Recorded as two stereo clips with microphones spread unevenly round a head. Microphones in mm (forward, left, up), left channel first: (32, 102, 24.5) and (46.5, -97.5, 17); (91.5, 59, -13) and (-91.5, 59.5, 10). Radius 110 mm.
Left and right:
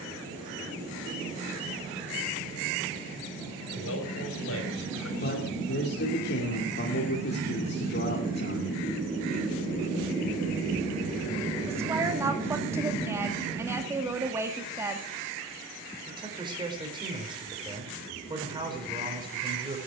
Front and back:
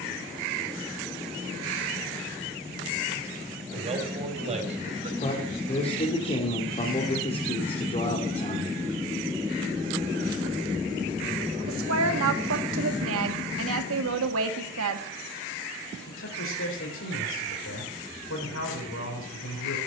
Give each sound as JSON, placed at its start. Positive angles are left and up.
{"t": 3.7, "sound": "a man speaking", "azimuth_deg": 125, "distance_m": 5.0}
{"t": 5.2, "sound": "a man speaking", "azimuth_deg": 55, "distance_m": 2.5}
{"t": 11.7, "sound": "a woman speaking", "azimuth_deg": -165, "distance_m": 1.8}
{"t": 16.1, "sound": "a man speaking", "azimuth_deg": -20, "distance_m": 4.0}